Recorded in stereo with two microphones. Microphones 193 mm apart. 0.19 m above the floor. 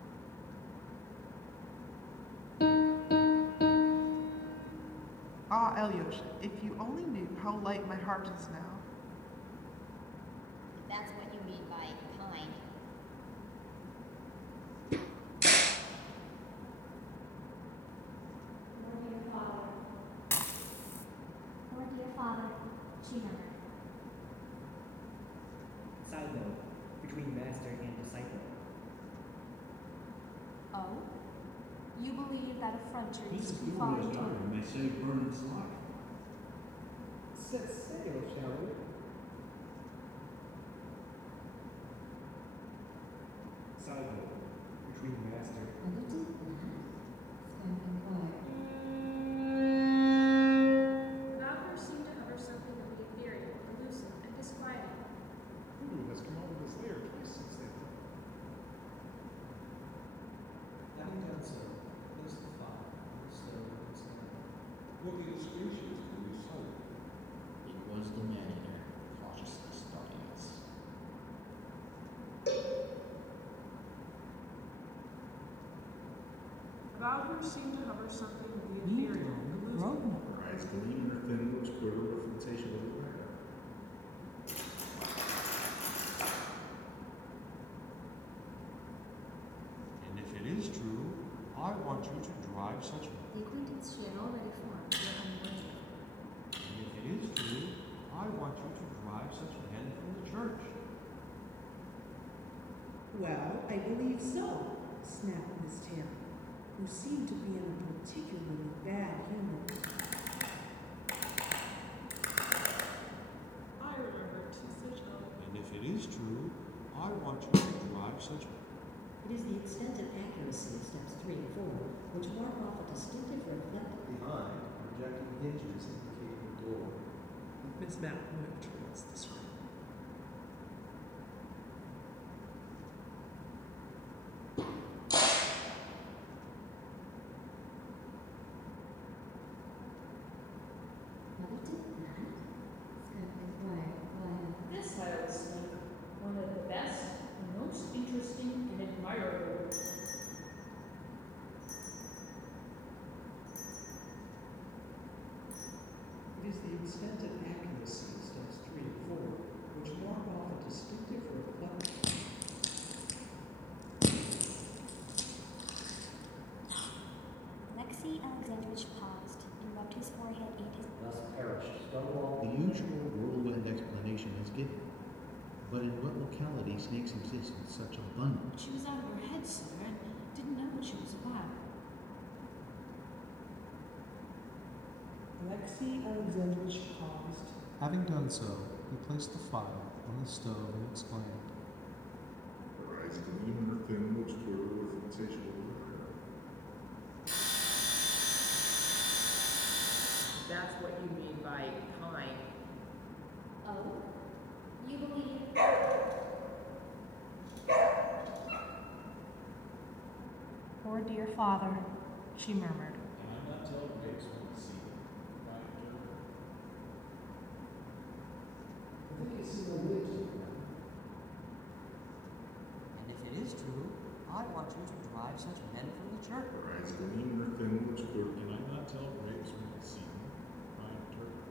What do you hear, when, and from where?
2.6 s a piano: 65° left (ahead or behind), 0.9 m
5.5 s a woman speaking: 5° left (ahead or behind), 1.0 m
10.8 s a woman speaking: 35° right (ahead or behind), 1.4 m
14.9 s a crack: 65° right (ahead or behind), 0.6 m
18.8 s a woman speaking: 75° left (ahead or behind), 7.5 m
20.3 s dishes clattering: 15° left (ahead or behind), 0.8 m
21.7 s a woman speaking: 20° right (ahead or behind), 1.4 m
26.0 s a man speaking: 10° right (ahead or behind), 4 m
30.7 s a woman speaking: 20° left (ahead or behind), 1.3 m
33.3 s a man speaking: 45° right (ahead or behind), 1.7 m
37.4 s a man speaking: 30° right (ahead or behind), 5 m
43.8 s a man speaking: 50° right (ahead or behind), 3 m
45.8 s a woman speaking: 55° right (ahead or behind), 5 m
48.4 s a violin: 75° left (ahead or behind), 7.5 m
51.3 s a woman speaking: 60° left (ahead or behind), 2.5 m
55.8 s a man speaking: 5° right (ahead or behind), 3 m
61.0 s a man speaking: 60° left (ahead or behind), 4.5 m
65.0 s a man speaking: 20° left (ahead or behind), 4.5 m
67.7 s a man speaking: 35° right (ahead or behind), 3 m
72.5 s a cowbell: 70° left (ahead or behind), 3 m
76.9 s a woman speaking: 15° right (ahead or behind), 1.9 m
78.8 s a woman speaking: 20° right (ahead or behind), 1.2 m
80.3 s a man speaking: 55° left (ahead or behind), 2.5 m
84.5 s cutlery clinking: 35° left (ahead or behind), 2.5 m
90.0 s a man speaking: 5° right (ahead or behind), 1.5 m
93.3 s a woman speaking: 20° right (ahead or behind), 1.9 m
94.9 s typing on a keyboard: 65° right (ahead or behind), 3 m
96.6 s a man speaking: 10° right (ahead or behind), 1.5 m
103.1 s a woman speaking: 50° right (ahead or behind), 2.5 m
109.7 s typing on a keyboard: 60° left (ahead or behind), 1.9 m
113.8 s a woman speaking: 35° left (ahead or behind), 2.5 m
115.4 s a man speaking: 35° left (ahead or behind), 1.4 m
117.5 s a snare drum: 35° left (ahead or behind), 0.7 m
119.2 s a man speaking: 35° left (ahead or behind), 3 m
124.1 s a man speaking: 25° right (ahead or behind), 6 m
127.8 s a woman speaking: centre (ahead or behind), 3 m
134.6 s a crack: 20° left (ahead or behind), 2 m
141.4 s a woman speaking: 55° right (ahead or behind), 3 m
144.6 s a woman speaking: 10° left (ahead or behind), 4.5 m
149.7 s a doorbell: 65° left (ahead or behind), 5 m
156.4 s a man speaking: 55° left (ahead or behind), 4.5 m
161.8 s chewing: 45° left (ahead or behind), 1.4 m
167.7 s a woman speaking: 35° left (ahead or behind), 1.4 m
170.9 s a man speaking: 30° right (ahead or behind), 7.5 m
172.4 s a man speaking: 35° right (ahead or behind), 1.7 m
178.5 s a woman speaking: 40° left (ahead or behind), 1.6 m
185.4 s a woman speaking: 30° right (ahead or behind), 4 m
187.8 s a man speaking: 25° right (ahead or behind), 1.1 m
192.8 s a man speaking: 55° right (ahead or behind), 2.5 m
197.3 s a bell: 50° left (ahead or behind), 4 m
200.3 s a woman speaking: 10° right (ahead or behind), 2.5 m
203.6 s a woman speaking: 40° right (ahead or behind), 8 m
205.6 s a dog barking: 75° right (ahead or behind), 1.5 m
210.8 s a woman speaking: 10° left (ahead or behind), 1.0 m
213.2 s a man speaking: 65° left (ahead or behind), 5.5 m
219.1 s a man speaking: 45° left (ahead or behind), 5.5 m
222.9 s a man speaking: 20° right (ahead or behind), 1.3 m
226.5 s a man speaking: 55° left (ahead or behind), 2.5 m
228.4 s a man speaking: 35° right (ahead or behind), 1.9 m